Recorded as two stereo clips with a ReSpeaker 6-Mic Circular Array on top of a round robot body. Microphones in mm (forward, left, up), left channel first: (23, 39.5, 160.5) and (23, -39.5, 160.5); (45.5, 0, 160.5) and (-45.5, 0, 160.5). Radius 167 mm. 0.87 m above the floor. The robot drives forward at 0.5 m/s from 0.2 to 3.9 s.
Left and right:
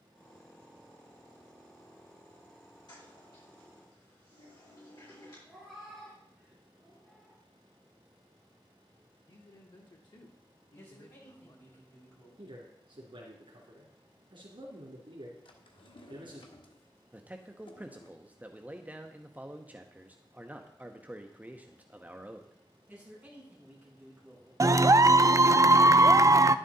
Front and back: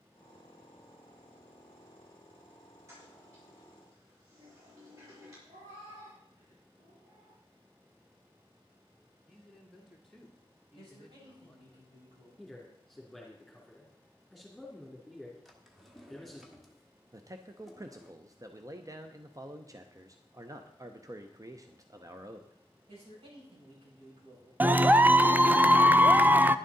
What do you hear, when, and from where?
2.9 s a toilet flushing: 120° left, 5 m; by 5.4 s 125° left, 5.5 m
5.5 s a cat meowing: 170° left, 5.5 m
9.3 s a man speaking: 85° left, 1.3 m
10.8 s a man speaking: 140° left, 6.5 m
12.4 s a man speaking: 90° right, 2.5 m
15.4 s a drawer: 90° left, 1.3 m
17.1 s a man speaking: 155° right, 0.9 m
22.9 s a man speaking: 170° right, 6.5 m
24.6 s a clap: 115° right, 0.6 m